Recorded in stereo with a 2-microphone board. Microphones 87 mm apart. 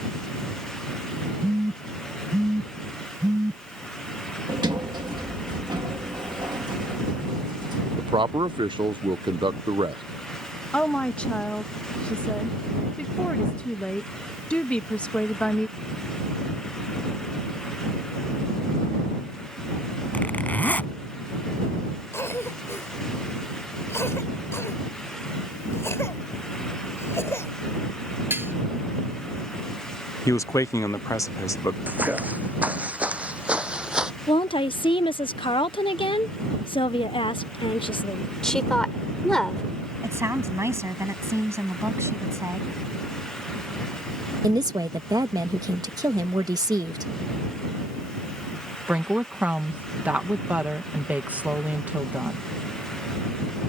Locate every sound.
1.4 s a phone buzzing: 45° right (ahead or behind)
4.5 s a sliding door: 55° right (ahead or behind)
8.0 s a man speaking: 65° right (ahead or behind)
10.7 s a woman speaking: 15° left (ahead or behind)
20.1 s a zipper: 20° left (ahead or behind)
22.1 s a cough: 30° left (ahead or behind)
28.3 s dishes clattering: 25° right (ahead or behind)
30.3 s a man speaking: 35° left (ahead or behind)
31.9 s footsteps: 20° right (ahead or behind); by 34.1 s 10° right (ahead or behind)
34.3 s a woman speaking: 75° left (ahead or behind)
38.4 s a woman speaking: 5° left (ahead or behind)
40.0 s a woman speaking: 30° right (ahead or behind)
44.4 s a woman speaking: 45° right (ahead or behind)
48.9 s a woman speaking: 20° right (ahead or behind)